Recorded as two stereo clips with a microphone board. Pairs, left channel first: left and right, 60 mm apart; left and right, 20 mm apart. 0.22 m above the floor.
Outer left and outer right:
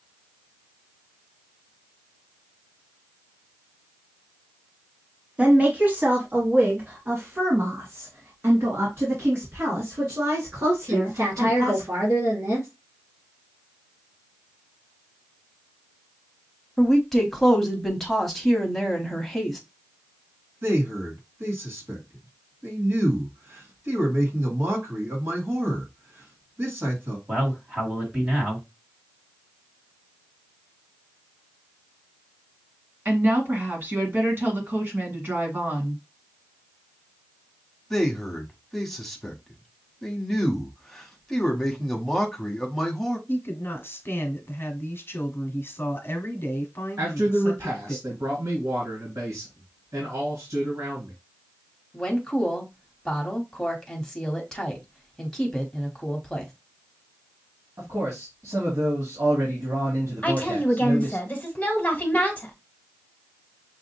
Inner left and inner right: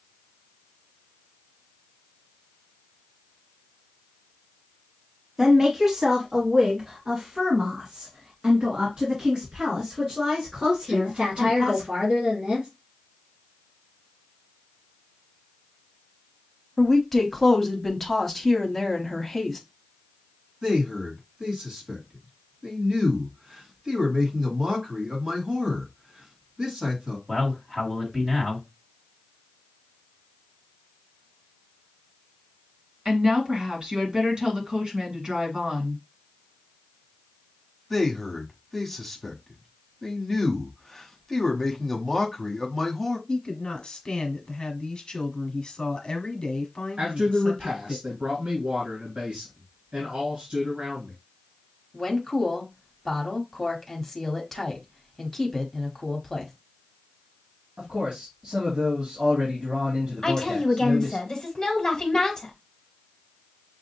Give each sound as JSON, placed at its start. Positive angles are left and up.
{"t": 5.4, "sound": "a woman speaking", "side_deg": -25, "distance_m": 1.3}
{"t": 10.9, "sound": "a woman speaking", "side_deg": -65, "distance_m": 4.5}
{"t": 16.8, "sound": "a woman speaking", "side_deg": 5, "distance_m": 1.2}
{"t": 20.6, "sound": "a man speaking", "side_deg": -45, "distance_m": 2.5}
{"t": 27.3, "sound": "a man speaking", "side_deg": -30, "distance_m": 2.0}
{"t": 33.0, "sound": "a woman speaking", "side_deg": -40, "distance_m": 1.9}
{"t": 37.9, "sound": "a man speaking", "side_deg": 5, "distance_m": 1.2}
{"t": 43.3, "sound": "a woman speaking", "side_deg": 40, "distance_m": 1.3}
{"t": 47.0, "sound": "a man speaking", "side_deg": -65, "distance_m": 2.5}
{"t": 51.9, "sound": "a woman speaking", "side_deg": 10, "distance_m": 1.2}
{"t": 57.8, "sound": "a man speaking", "side_deg": -65, "distance_m": 3.5}
{"t": 60.2, "sound": "a woman speaking", "side_deg": 25, "distance_m": 1.6}